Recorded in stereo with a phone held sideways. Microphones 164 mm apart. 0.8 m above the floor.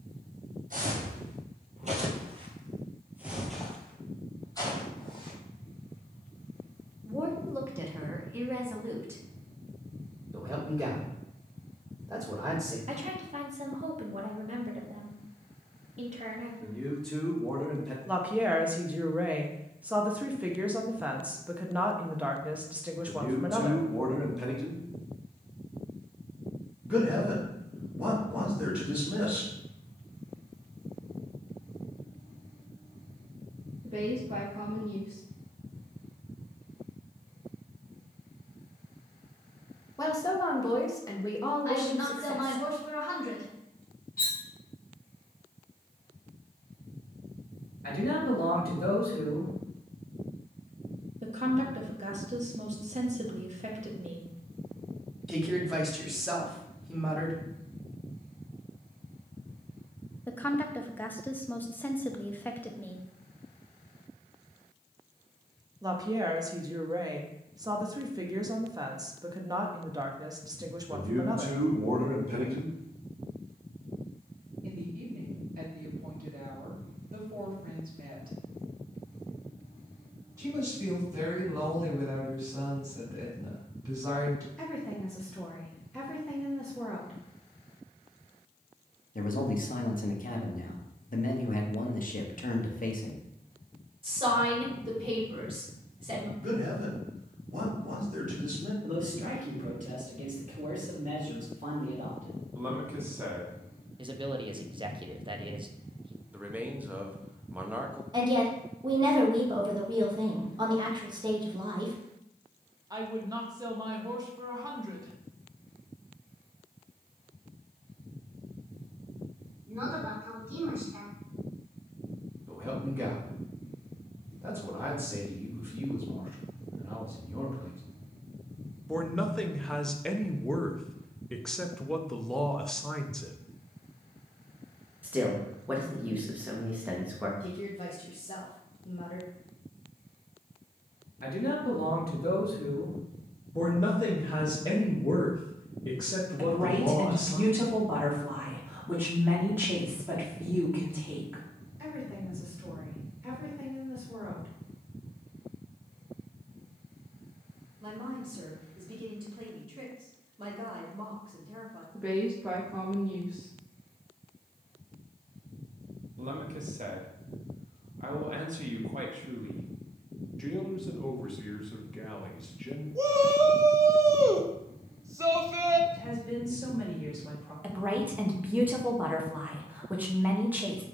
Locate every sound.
0.7 s footsteps: 60° right (ahead or behind), 1.6 m; by 5.4 s 30° left (ahead or behind), 1.7 m
7.0 s a woman speaking: 15° right (ahead or behind), 1.0 m
10.3 s a man speaking: 20° right (ahead or behind), 2 m
12.9 s a woman speaking: 45° right (ahead or behind), 0.9 m
16.6 s a man speaking: 5° left (ahead or behind), 0.8 m
18.1 s a woman speaking: 10° right (ahead or behind), 0.7 m
23.1 s a man speaking: 5° right (ahead or behind), 1.1 m
26.9 s a man speaking: 5° right (ahead or behind), 1.5 m
33.8 s a woman speaking: 40° right (ahead or behind), 1.0 m
40.0 s a woman speaking: 20° left (ahead or behind), 0.8 m
41.6 s a woman speaking: 15° left (ahead or behind), 0.9 m
44.2 s cutlery clinking: 60° left (ahead or behind), 0.7 m
47.8 s a man speaking: 65° left (ahead or behind), 1.7 m
51.2 s a woman speaking: 45° right (ahead or behind), 0.9 m
55.3 s a woman speaking: centre (ahead or behind), 1.3 m
60.3 s a woman speaking: 10° left (ahead or behind), 0.5 m
65.8 s a woman speaking: 25° right (ahead or behind), 0.6 m
70.9 s a man speaking: 65° right (ahead or behind), 2 m
74.6 s a woman speaking: 60° right (ahead or behind), 1.8 m
80.4 s a woman speaking: 20° right (ahead or behind), 2.5 m
84.6 s a woman speaking: 5° left (ahead or behind), 0.8 m
89.2 s a man speaking: 55° left (ahead or behind), 0.7 m
94.0 s a woman speaking: 35° right (ahead or behind), 2 m
96.4 s a man speaking: 55° right (ahead or behind), 2.0 m
98.8 s a man speaking: 50° right (ahead or behind), 1.9 m
102.5 s a man speaking: 15° right (ahead or behind), 1.4 m
104.0 s a man speaking: 30° right (ahead or behind), 0.5 m
106.3 s a man speaking: 10° right (ahead or behind), 0.6 m
108.1 s a woman speaking: 25° right (ahead or behind), 0.9 m
112.9 s a woman speaking: 25° right (ahead or behind), 0.9 m
119.7 s a woman speaking: 15° right (ahead or behind), 2.5 m
122.5 s a man speaking: 15° right (ahead or behind), 1.3 m
128.9 s a man speaking: 5° left (ahead or behind), 0.5 m
135.0 s a man speaking: 10° right (ahead or behind), 1.1 m
137.4 s a woman speaking: 40° left (ahead or behind), 0.8 m
141.2 s a man speaking: 65° left (ahead or behind), 1.1 m
143.6 s a man speaking: 25° left (ahead or behind), 0.8 m
146.4 s a woman speaking: 15° right (ahead or behind), 1.9 m
151.8 s a woman speaking: 15° right (ahead or behind), 2 m
157.8 s a woman speaking: 30° right (ahead or behind), 1.9 m
161.9 s a woman speaking: 10° right (ahead or behind), 0.8 m
166.2 s a man speaking: 50° right (ahead or behind), 0.8 m
170.4 s a man speaking: 5° left (ahead or behind), 0.9 m
172.9 s a shout: 20° right (ahead or behind), 0.5 m
175.9 s a woman speaking: 20° right (ahead or behind), 2.5 m
177.6 s a woman speaking: 10° right (ahead or behind), 0.8 m